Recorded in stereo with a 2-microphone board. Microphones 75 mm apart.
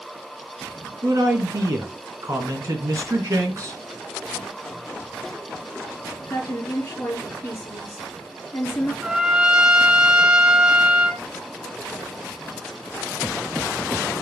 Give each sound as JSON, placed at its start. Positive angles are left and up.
{"t": 1.0, "sound": "a man speaking", "side_deg": -45, "distance_m": 2.5}
{"t": 6.2, "sound": "a woman speaking", "side_deg": 45, "distance_m": 4.0}
{"t": 9.0, "sound": "a trumpet", "side_deg": -10, "distance_m": 1.5}